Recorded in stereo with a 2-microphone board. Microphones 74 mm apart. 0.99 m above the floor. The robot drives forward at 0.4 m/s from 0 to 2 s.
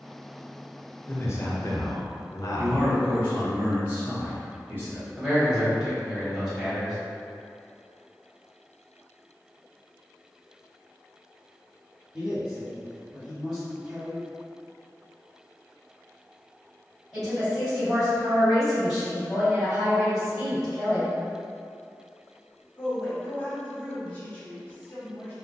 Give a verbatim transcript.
You are, of course, on Vernon's side, he said. Americans are particular in those matters. He is, and but he must be carried into the sixty horsepower racing machine, going at a high rate of speed to kill him. Oh, and go after the room, Dmitri. Some more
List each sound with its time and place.
1.1 s a man speaking: 35° left (ahead or behind), 0.6 m; by 3.6 s 50° left (ahead or behind), 0.5 m
2.6 s a man speaking: 30° right (ahead or behind), 0.8 m
5.2 s a man speaking: 5° right (ahead or behind), 1.0 m
12.1 s a man speaking: 5° left (ahead or behind), 1.8 m
17.1 s a woman speaking: 5° right (ahead or behind), 1.8 m
22.8 s a woman speaking: 25° left (ahead or behind), 1.0 m